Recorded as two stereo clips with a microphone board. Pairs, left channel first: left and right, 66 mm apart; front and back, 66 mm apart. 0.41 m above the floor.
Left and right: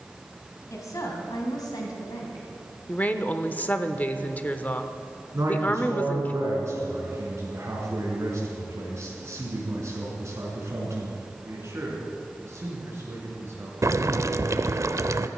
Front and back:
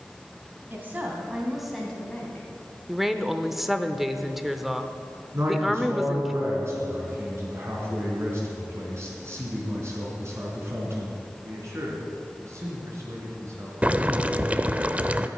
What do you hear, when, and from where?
0.7 s a woman speaking: 125° left, 3 m; by 2.5 s 60° left, 2.5 m
2.9 s a woman speaking: 95° left, 0.8 m
5.3 s a man speaking: 135° right, 5 m
11.4 s a man speaking: 140° right, 4.5 m
13.8 s boiling: 110° right, 0.6 m